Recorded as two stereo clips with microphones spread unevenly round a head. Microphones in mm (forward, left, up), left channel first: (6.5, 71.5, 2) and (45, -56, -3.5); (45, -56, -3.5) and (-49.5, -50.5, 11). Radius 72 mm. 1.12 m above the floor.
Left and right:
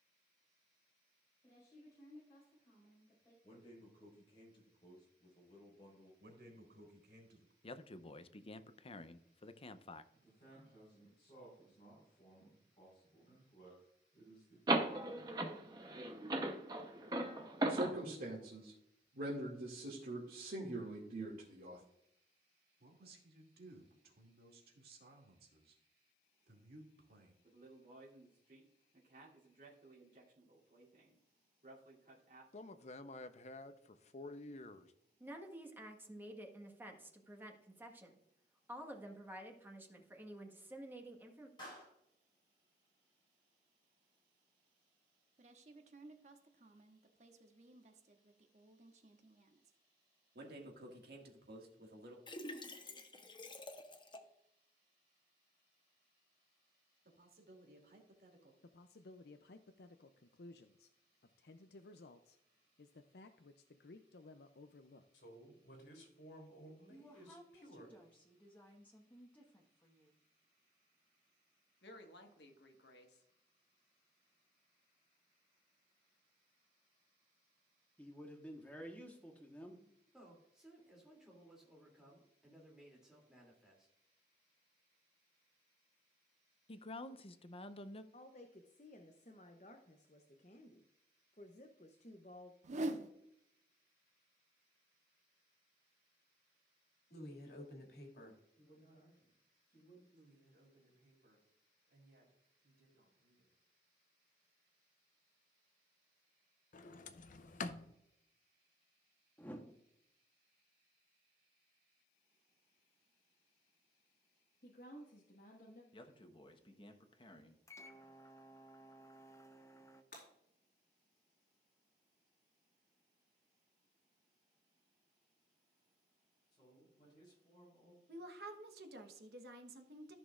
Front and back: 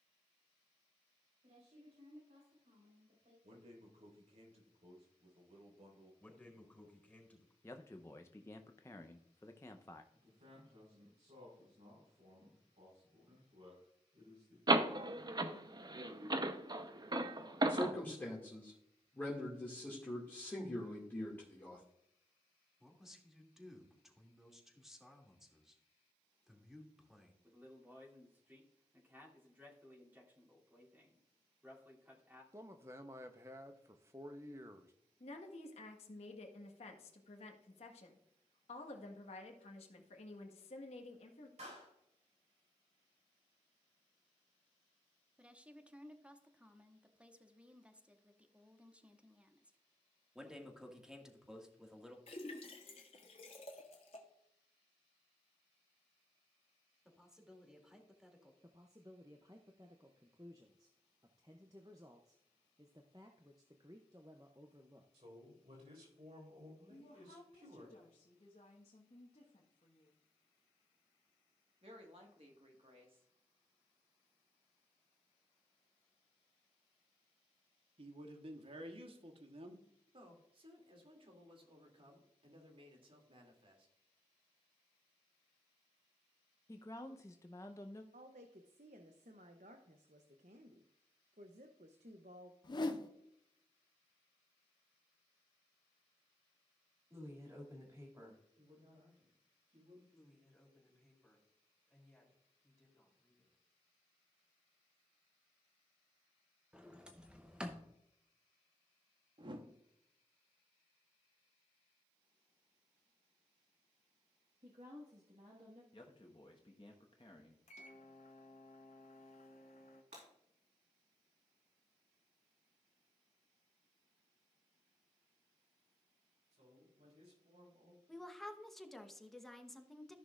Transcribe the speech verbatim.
But as she returned across the common, the plate... One day Mukoki came to the post with a little bundle. One day Mukoki came to the... The other two boys began preparing for the campfire. The phantasm itself was not a form of possible intellect. It was the... Circumstances rendered this sister singularly dear to the author. What was he to do between those two silences? The mute plane. With little boys in the street, a cat is a dreadfully objectionable plaything. Roughly cut apples. Some of them I have had for four years. None of these acts made it an offense to prevent conception. All of them provided punishment for anyone disseminating information. But as she returned across the common, the place was reinvested with the old enchanting atmosphere. One day Mukoki came to the post with a little... The possibility of hypothetical, the possibility of hypothetical conclusions, of tentative results, is the fact which the Greek dilemma overlooks. So what is form only well, is how pure. Mister Darcy designed something different for you. Very likely, Greek Grace. He would have been very useful to them. Oh, soon as one trouble was overcome, another made itself manifest. He grounds his demand on no... All they could see in the semi-darkness was the candy, for Zip was too bald. Louis had opened the paper. He would not argue. He would. Louis had opened the paper, and yet he did not read it. He grounds his demand on the... The other two boys began preparing. So, what is form? We will have Mister Darcy design something to...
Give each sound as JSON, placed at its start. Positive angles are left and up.
{"t": 1.4, "sound": "a woman speaking", "azimuth_deg": 175, "distance_m": 5.0}
{"t": 3.4, "sound": "a man speaking", "azimuth_deg": 165, "distance_m": 5.0}
{"t": 6.2, "sound": "a man speaking", "azimuth_deg": -75, "distance_m": 4.5}
{"t": 7.6, "sound": "a man speaking", "azimuth_deg": 60, "distance_m": 0.6}
{"t": 10.1, "sound": "a man speaking", "azimuth_deg": 165, "distance_m": 4.5}
{"t": 14.7, "sound": "a door slam", "azimuth_deg": -140, "distance_m": 0.8}
{"t": 17.7, "sound": "a man speaking", "azimuth_deg": -70, "distance_m": 2.0}
{"t": 22.8, "sound": "a man speaking", "azimuth_deg": -95, "distance_m": 2.5}
{"t": 27.4, "sound": "a man speaking", "azimuth_deg": -110, "distance_m": 3.0}
{"t": 32.5, "sound": "a man speaking", "azimuth_deg": 110, "distance_m": 0.7}
{"t": 35.2, "sound": "a woman speaking", "azimuth_deg": 0, "distance_m": 1.5}
{"t": 41.6, "sound": "a clap", "azimuth_deg": 170, "distance_m": 5.0}
{"t": 45.4, "sound": "a woman speaking", "azimuth_deg": -100, "distance_m": 1.1}
{"t": 50.4, "sound": "a man speaking", "azimuth_deg": -95, "distance_m": 2.0}
{"t": 52.3, "sound": "a splash", "azimuth_deg": 50, "distance_m": 1.0}
{"t": 57.0, "sound": "a man speaking", "azimuth_deg": -95, "distance_m": 2.5}
{"t": 58.6, "sound": "a man speaking", "azimuth_deg": 105, "distance_m": 0.5}
{"t": 65.1, "sound": "a man speaking", "azimuth_deg": 125, "distance_m": 3.5}
{"t": 66.9, "sound": "a woman speaking", "azimuth_deg": 30, "distance_m": 1.4}
{"t": 71.8, "sound": "a woman speaking", "azimuth_deg": 120, "distance_m": 1.5}
{"t": 78.0, "sound": "a man speaking", "azimuth_deg": -170, "distance_m": 1.1}
{"t": 80.1, "sound": "a man speaking", "azimuth_deg": -160, "distance_m": 2.5}
{"t": 86.7, "sound": "a woman speaking", "azimuth_deg": 60, "distance_m": 0.6}
{"t": 88.1, "sound": "a woman speaking", "azimuth_deg": 155, "distance_m": 0.7}
{"t": 92.6, "sound": "a whoosh", "azimuth_deg": -45, "distance_m": 0.9}
{"t": 97.1, "sound": "a woman speaking", "azimuth_deg": 100, "distance_m": 2.5}
{"t": 98.6, "sound": "a man speaking", "azimuth_deg": 150, "distance_m": 5.5}
{"t": 100.1, "sound": "a woman speaking", "azimuth_deg": -80, "distance_m": 3.5}
{"t": 106.7, "sound": "a sliding door", "azimuth_deg": 90, "distance_m": 0.6}
{"t": 109.4, "sound": "a whoosh", "azimuth_deg": 180, "distance_m": 0.9}
{"t": 114.6, "sound": "a woman speaking", "azimuth_deg": 140, "distance_m": 1.5}
{"t": 115.9, "sound": "a man speaking", "azimuth_deg": 55, "distance_m": 1.2}
{"t": 117.7, "sound": "a microwave", "azimuth_deg": 40, "distance_m": 0.8}
{"t": 120.1, "sound": "breaking glass", "azimuth_deg": 140, "distance_m": 4.0}
{"t": 126.5, "sound": "a man speaking", "azimuth_deg": 170, "distance_m": 5.5}
{"t": 128.1, "sound": "a woman speaking", "azimuth_deg": -90, "distance_m": 1.2}